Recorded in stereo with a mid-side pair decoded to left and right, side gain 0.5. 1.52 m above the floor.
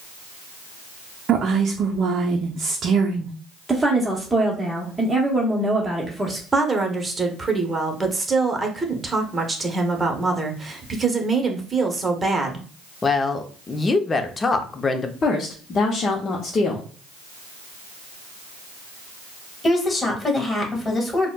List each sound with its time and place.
1.3 s a woman speaking: 55° right, 0.5 m
3.7 s a woman speaking: 10° right, 1.0 m
6.5 s a woman speaking: 25° right, 1.0 m
13.0 s a woman speaking: 25° left, 0.6 m
15.2 s a woman speaking: 40° left, 0.7 m
19.6 s a woman speaking: 25° left, 1.8 m